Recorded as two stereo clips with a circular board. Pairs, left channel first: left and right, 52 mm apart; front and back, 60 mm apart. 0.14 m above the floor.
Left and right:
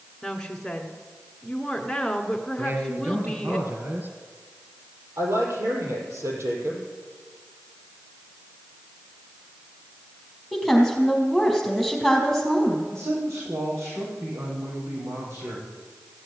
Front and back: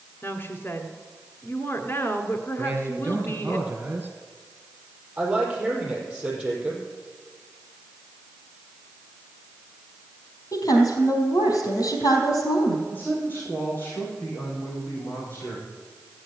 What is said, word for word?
Now she said, "You aren't now, but perhaps you Rain, will don't be if—" apologize. I like hearing it, said Jacob. He comes from the worst of the Chicago slum. A sudden squall shook the unwieldy monster.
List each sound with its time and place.
0.2 s a woman speaking: 10° left, 1.7 m
2.6 s a man speaking: 130° right, 3 m
5.2 s a woman speaking: 105° right, 4.5 m
10.5 s a woman speaking: 5° right, 4 m
12.9 s a man speaking: 60° right, 7 m